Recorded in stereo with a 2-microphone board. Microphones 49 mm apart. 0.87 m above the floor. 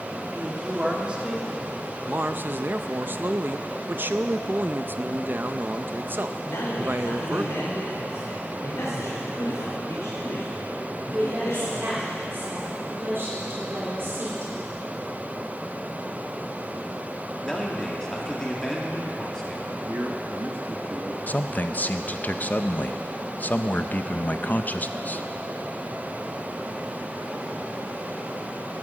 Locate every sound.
0.3 s a woman speaking: 25° right (ahead or behind), 2.0 m
2.1 s a man speaking: 40° right (ahead or behind), 0.5 m
6.5 s a man speaking: 75° left (ahead or behind), 3 m
11.1 s a woman speaking: 50° right (ahead or behind), 3 m
17.4 s a man speaking: 15° left (ahead or behind), 1.8 m
19.9 s a man speaking: 45° right (ahead or behind), 1.5 m
21.3 s a man speaking: 35° left (ahead or behind), 0.5 m